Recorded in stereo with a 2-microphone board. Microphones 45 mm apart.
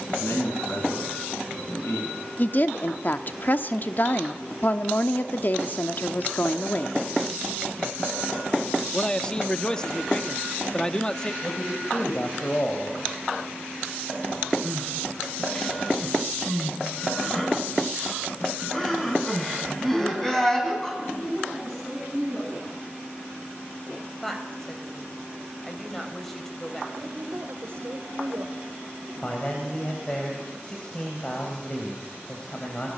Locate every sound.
0.2 s a man speaking: 55° left (ahead or behind), 7.5 m; by 2.2 s 70° left (ahead or behind), 8 m
2.4 s a woman speaking: 40° left (ahead or behind), 0.8 m
8.9 s a man speaking: 15° left (ahead or behind), 0.7 m
11.4 s a man speaking: 35° left (ahead or behind), 3 m
14.6 s crying: 10° left (ahead or behind), 5 m
21.0 s a woman speaking: 5° right (ahead or behind), 6 m
24.2 s a woman speaking: 5° left (ahead or behind), 3.5 m
26.9 s a woman speaking: 70° right (ahead or behind), 2.5 m
29.2 s a man speaking: 25° left (ahead or behind), 3.5 m